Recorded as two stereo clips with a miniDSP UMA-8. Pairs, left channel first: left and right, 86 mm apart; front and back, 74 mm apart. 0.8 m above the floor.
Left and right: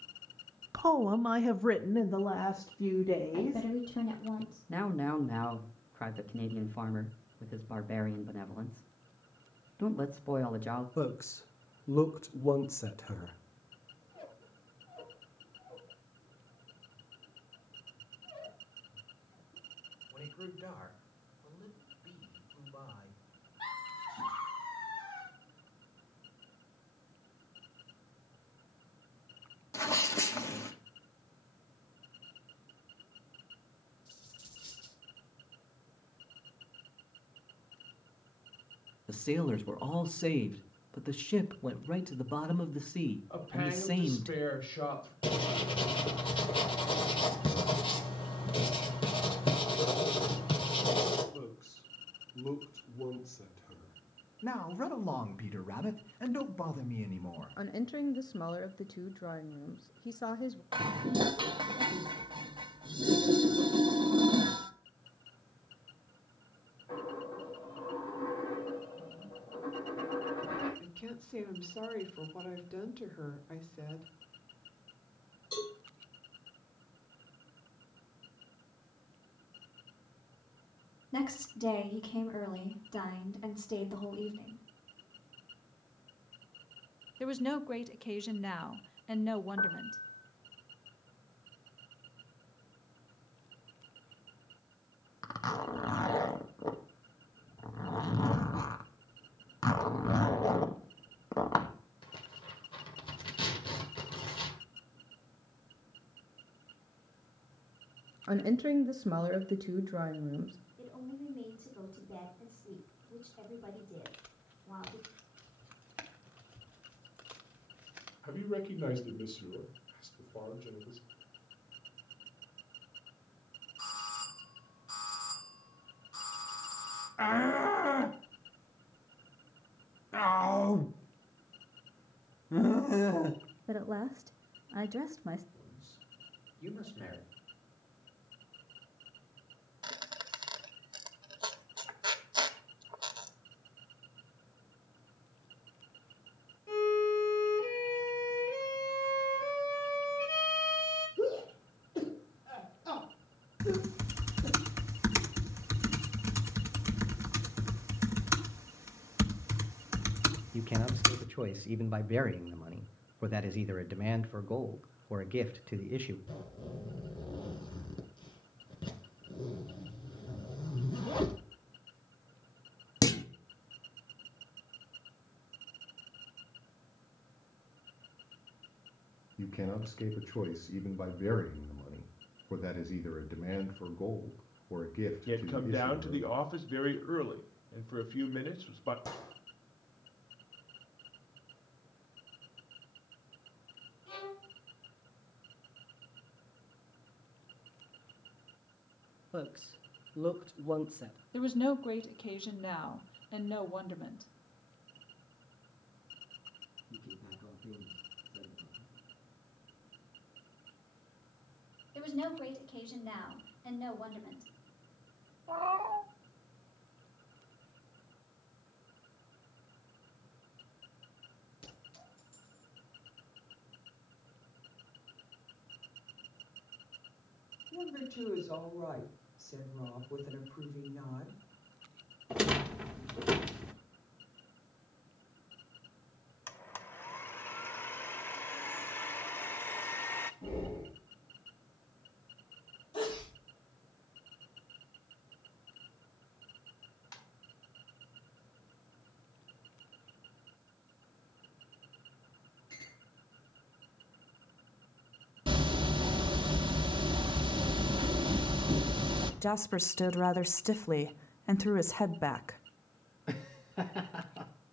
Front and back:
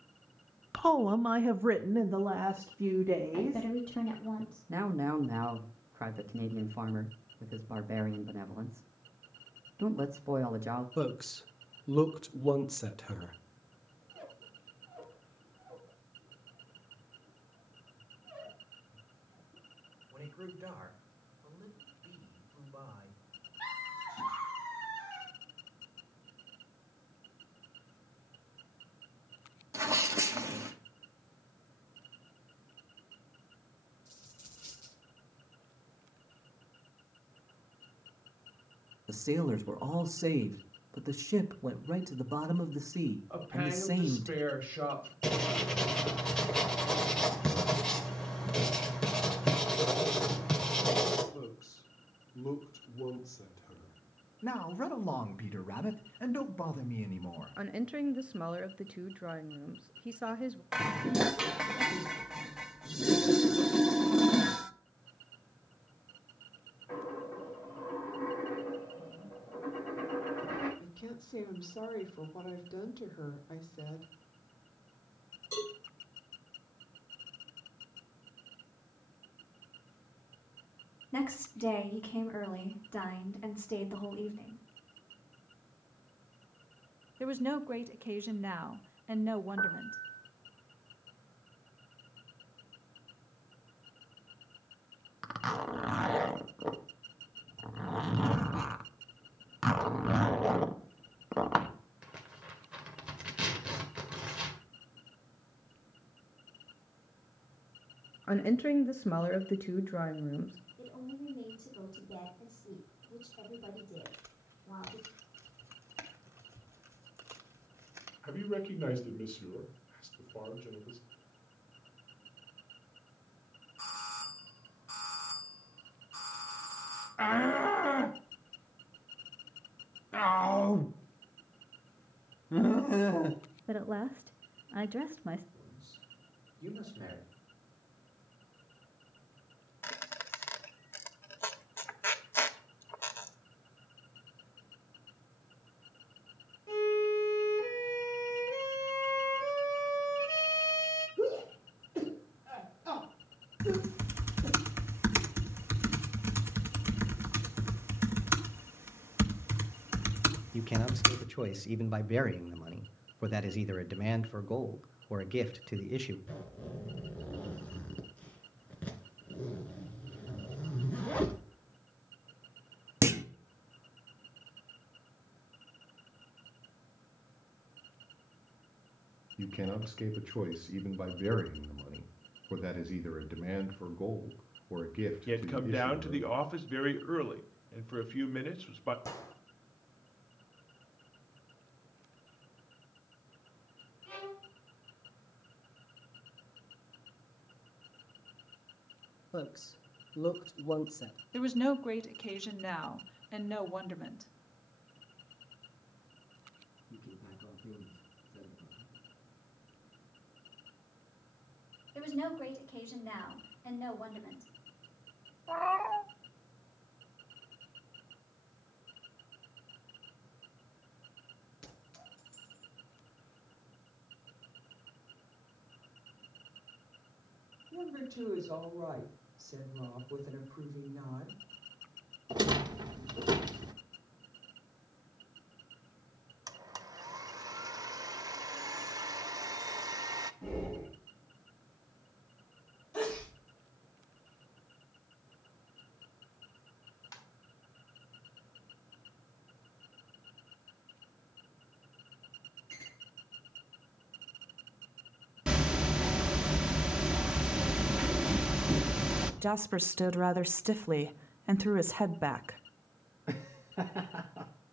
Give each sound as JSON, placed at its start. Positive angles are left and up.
{"t": 0.7, "sound": "a woman speaking", "azimuth_deg": -90, "distance_m": 0.6}
{"t": 3.3, "sound": "a woman speaking", "azimuth_deg": 75, "distance_m": 1.6}
{"t": 4.7, "sound": "a man speaking", "azimuth_deg": 150, "distance_m": 1.2}
{"t": 11.0, "sound": "a man speaking", "azimuth_deg": 85, "distance_m": 0.9}
{"t": 14.0, "sound": "a squeak", "azimuth_deg": 105, "distance_m": 3.0}
{"t": 20.1, "sound": "a man speaking", "azimuth_deg": 130, "distance_m": 3.5}
{"t": 23.6, "sound": "laughter", "azimuth_deg": 65, "distance_m": 5.5}
{"t": 29.7, "sound": "a sneeze", "azimuth_deg": 140, "distance_m": 1.5}
{"t": 34.0, "sound": "a dropped coin", "azimuth_deg": 60, "distance_m": 7.0}
{"t": 39.1, "sound": "a man speaking", "azimuth_deg": 160, "distance_m": 1.1}
{"t": 43.3, "sound": "a woman speaking", "azimuth_deg": 115, "distance_m": 3.5}
{"t": 45.2, "sound": "writing", "azimuth_deg": 85, "distance_m": 1.7}
{"t": 51.3, "sound": "a man speaking", "azimuth_deg": 35, "distance_m": 2.0}
{"t": 54.4, "sound": "a man speaking", "azimuth_deg": 45, "distance_m": 1.2}
{"t": 57.6, "sound": "a woman speaking", "azimuth_deg": 110, "distance_m": 0.6}
{"t": 60.7, "sound": "dishes clattering", "azimuth_deg": -95, "distance_m": 0.6}
{"t": 66.9, "sound": "a dropped coin", "azimuth_deg": 55, "distance_m": 7.5}
{"t": 70.8, "sound": "a woman speaking", "azimuth_deg": 15, "distance_m": 1.5}
{"t": 75.5, "sound": "a cowbell", "azimuth_deg": 55, "distance_m": 8.0}
{"t": 81.1, "sound": "a woman speaking", "azimuth_deg": 60, "distance_m": 2.5}
{"t": 87.2, "sound": "a woman speaking", "azimuth_deg": 170, "distance_m": 0.7}
{"t": 89.6, "sound": "a piano", "azimuth_deg": 50, "distance_m": 1.7}
{"t": 95.2, "sound": "a zipper", "azimuth_deg": 95, "distance_m": 1.0}
{"t": 102.0, "sound": "tearing paper", "azimuth_deg": 105, "distance_m": 1.7}
{"t": 108.3, "sound": "a woman speaking", "azimuth_deg": -55, "distance_m": 0.7}
{"t": 110.8, "sound": "a woman speaking", "azimuth_deg": 20, "distance_m": 2.0}
{"t": 114.0, "sound": "crumpling", "azimuth_deg": -155, "distance_m": 1.2}
{"t": 118.2, "sound": "a man speaking", "azimuth_deg": 75, "distance_m": 3.0}
{"t": 123.8, "sound": "a doorbell", "azimuth_deg": 55, "distance_m": 7.5}
{"t": 127.2, "sound": "a shout", "azimuth_deg": 50, "distance_m": 0.7}
{"t": 133.7, "sound": "a woman speaking", "azimuth_deg": -125, "distance_m": 0.6}
{"t": 135.5, "sound": "a man speaking", "azimuth_deg": 145, "distance_m": 2.5}
{"t": 139.8, "sound": "a squeak", "azimuth_deg": -60, "distance_m": 0.7}
{"t": 146.7, "sound": "a violin", "azimuth_deg": 40, "distance_m": 3.0}
{"t": 151.2, "sound": "a shout", "azimuth_deg": 120, "distance_m": 2.5}
{"t": 153.6, "sound": "typing on a keyboard", "azimuth_deg": -135, "distance_m": 0.7}
{"t": 160.5, "sound": "a man speaking", "azimuth_deg": -90, "distance_m": 0.7}
{"t": 166.3, "sound": "a zipper", "azimuth_deg": 70, "distance_m": 1.8}
{"t": 173.0, "sound": "a clunk", "azimuth_deg": 130, "distance_m": 0.7}
{"t": 179.4, "sound": "a man speaking", "azimuth_deg": 115, "distance_m": 1.2}
{"t": 185.3, "sound": "a man speaking", "azimuth_deg": 80, "distance_m": 1.3}
{"t": 189.1, "sound": "a gunshot", "azimuth_deg": 45, "distance_m": 1.5}
{"t": 194.1, "sound": "a violin", "azimuth_deg": 70, "distance_m": 1.9}
{"t": 199.3, "sound": "a man speaking", "azimuth_deg": -20, "distance_m": 0.8}
{"t": 201.3, "sound": "a woman speaking", "azimuth_deg": 85, "distance_m": 1.0}
{"t": 206.9, "sound": "a man speaking", "azimuth_deg": 50, "distance_m": 7.5}
{"t": 211.9, "sound": "a woman speaking", "azimuth_deg": 60, "distance_m": 4.0}
{"t": 215.5, "sound": "a cat meowing", "azimuth_deg": -85, "distance_m": 0.5}
{"t": 221.6, "sound": "a clink", "azimuth_deg": 80, "distance_m": 7.5}
{"t": 227.7, "sound": "a woman speaking", "azimuth_deg": 145, "distance_m": 3.0}
{"t": 232.3, "sound": "a rattle", "azimuth_deg": -170, "distance_m": 1.1}
{"t": 236.5, "sound": "a blender", "azimuth_deg": 155, "distance_m": 0.6}
{"t": 240.4, "sound": "breathing", "azimuth_deg": 75, "distance_m": 8.0}
{"t": 242.9, "sound": "a sneeze", "azimuth_deg": 75, "distance_m": 3.0}
{"t": 247.1, "sound": "a ringtone", "azimuth_deg": 45, "distance_m": 2.5}
{"t": 252.7, "sound": "a clink", "azimuth_deg": 50, "distance_m": 7.5}
{"t": 255.5, "sound": "ticking", "azimuth_deg": -100, "distance_m": 0.9}
{"t": 259.4, "sound": "a woman speaking", "azimuth_deg": 135, "distance_m": 0.5}
{"t": 263.3, "sound": "laughter", "azimuth_deg": 165, "distance_m": 1.0}